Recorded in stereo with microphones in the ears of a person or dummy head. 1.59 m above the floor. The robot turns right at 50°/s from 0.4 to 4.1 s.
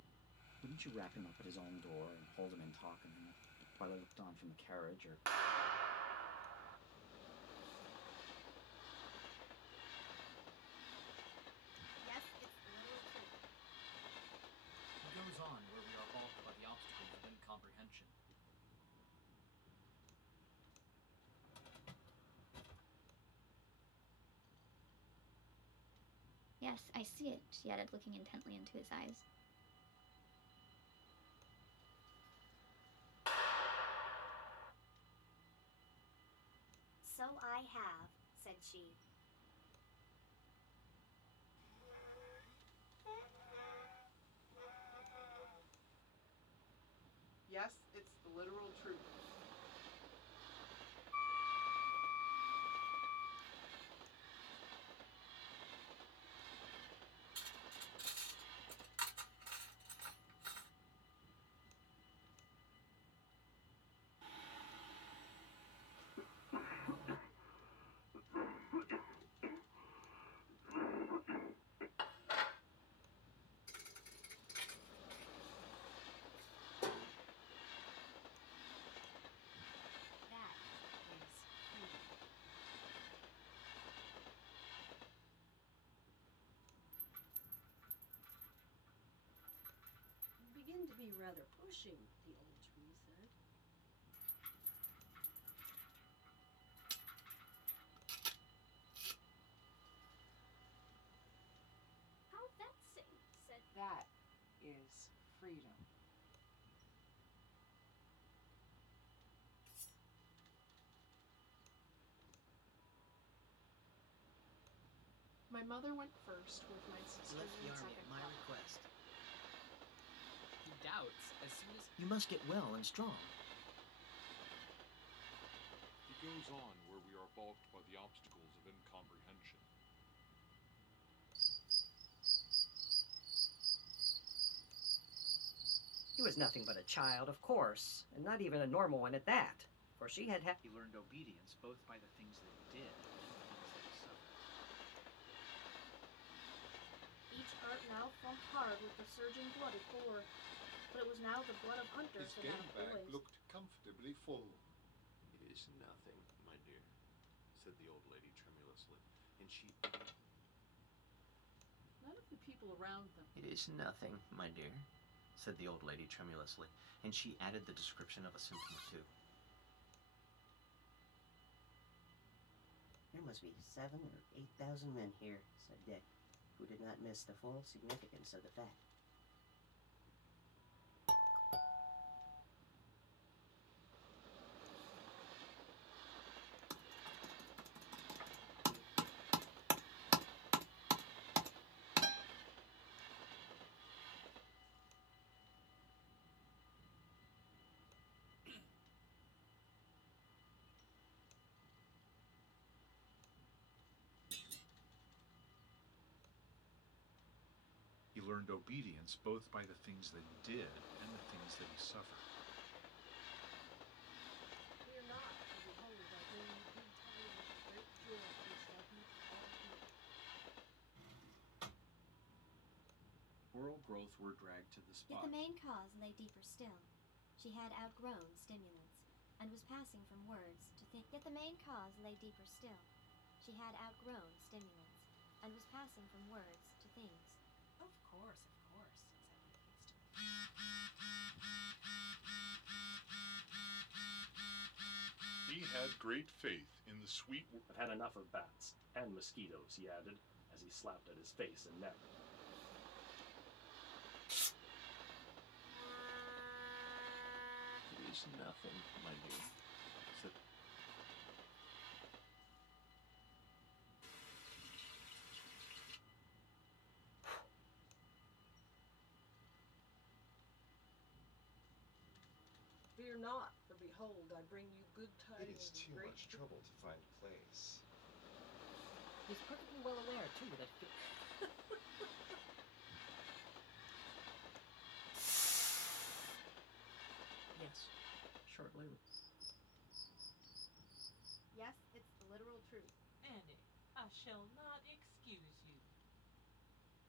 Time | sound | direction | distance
0.6 | a man speaking | 30° right | 0.8 m
5.3 | a clap | 60° right (ahead or behind) | 0.5 m
12.0 | a woman speaking | 65° left (ahead or behind) | 0.7 m
15.0 | a man speaking | 55° right (ahead or behind) | 0.8 m
21.1 | a cupboard door | 30° left (ahead or behind) | 1.5 m
26.6 | a woman speaking | 50° right (ahead or behind) | 0.6 m
33.3 | a clap | 30° left (ahead or behind) | 1.4 m
37.0 | a woman speaking | 40° left (ahead or behind) | 1.2 m
41.6 | a squeak | 45° left (ahead or behind) | 1.2 m
47.5 | a woman speaking | 30° left (ahead or behind) | 1.3 m
51.1 | a flute | centre (ahead or behind) | 1.1 m
57.4 | cutlery clinking | 30° right (ahead or behind) | 1.0 m
64.2 | singing | 30° right (ahead or behind) | 0.5 m
66.2 | a cough | 85° left | 0.8 m
72.0 | dishes clattering | 45° left (ahead or behind) | 0.9 m
73.7 | a thud | 20° left (ahead or behind) | 1.5 m
80.3 | a woman speaking | 55° left (ahead or behind) | 1.4 m
86.9 | a rattle | 10° right (ahead or behind) | 0.6 m
90.4 | a woman speaking | 55° right (ahead or behind) | 1.0 m
94.1 | a rattle | 5° left (ahead or behind) | 1.0 m
96.9 | a camera shutter | 30° right (ahead or behind) | 0.8 m
102.3 | a woman speaking | 40° left (ahead or behind) | 1.4 m
103.7 | a woman speaking | 20° left (ahead or behind) | 1.0 m
109.7 | cutlery clinking | 35° left (ahead or behind) | 1.7 m
115.5 | a woman speaking | 25° right (ahead or behind) | 0.8 m
117.3 | a man speaking | 85° right | 0.7 m
120.7 | a man speaking | 70° left (ahead or behind) | 0.7 m
122.0 | a man speaking | 80° left | 0.5 m
126.1 | a man speaking | centre (ahead or behind) | 0.6 m
131.3 | a bird | 50° right (ahead or behind) | 0.6 m
136.2 | a man speaking | 45° left (ahead or behind) | 0.7 m
140.6 | a man speaking | centre (ahead or behind) | 0.8 m
147.3 | a woman speaking | 70° left (ahead or behind) | 0.9 m
152.2 | a man speaking | 40° right (ahead or behind) | 0.8 m
155.3 | a man speaking | 50° left (ahead or behind) | 1.0 m
159.8 | a dropped coin | 30° left (ahead or behind) | 1.2 m
162.0 | a woman speaking | 40° right (ahead or behind) | 0.8 m
163.3 | a man speaking | 80° right | 0.7 m
168.5 | a cupboard door | 5° right (ahead or behind) | 0.9 m
173.1 | a man speaking | 55° left (ahead or behind) | 0.8 m
177.9 | a gunshot | 45° left (ahead or behind) | 1.5 m
181.1 | a doorbell | 55° right (ahead or behind) | 0.7 m
186.7 | typing on a keyboard | 15° right (ahead or behind) | 0.7 m
192.0 | a guitar | 25° right (ahead or behind) | 1.4 m
198.4 | throat clearing | 35° right (ahead or behind) | 0.7 m
204.3 | a clunk | 30° right (ahead or behind) | 0.8 m
208.2 | a man speaking | 70° right (ahead or behind) | 0.7 m
214.8 | a woman speaking | 65° right (ahead or behind) | 0.8 m
220.9 | a drawer | 30° right (ahead or behind) | 0.9 m
223.5 | a man speaking | 45° right (ahead or behind) | 0.6 m
225.1 | a woman speaking | 65° left (ahead or behind) | 0.8 m
231.1 | a woman speaking | 20° left (ahead or behind) | 0.6 m
237.8 | a woman speaking | 60° left (ahead or behind) | 1.3 m
240.1 | a phone buzzing | 55° left (ahead or behind) | 0.8 m
245.5 | a man speaking | 5° right (ahead or behind) | 0.7 m
247.7 | a man speaking | 10° right (ahead or behind) | 0.6 m
254.3 | tearing paper | 35° right (ahead or behind) | 1.4 m
255.7 | a flute | 10° right (ahead or behind) | 1.2 m
257.9 | a man speaking | 30° left (ahead or behind) | 0.9 m
259.3 | a dropped coin | 30° left (ahead or behind) | 1.8 m
264.0 | a running tap | 35° left (ahead or behind) | 1.1 m
267.2 | breathing | 55° left (ahead or behind) | 1.2 m
273.0 | a woman speaking | 15° left (ahead or behind) | 1.1 m
275.4 | a man speaking | 60° left (ahead or behind) | 1.1 m
279.3 | a man speaking | 25° left (ahead or behind) | 0.6 m
281.0 | a giggle | 30° left (ahead or behind) | 1.7 m
285.1 | a whoosh | 15° left (ahead or behind) | 0.7 m
287.6 | a woman speaking | 55° left (ahead or behind) | 1.2 m
289.1 | a bird | 30° right (ahead or behind) | 0.9 m
291.5 | a woman speaking | 20° left (ahead or behind) | 0.6 m
293.2 | a woman speaking | 35° left (ahead or behind) | 1.5 m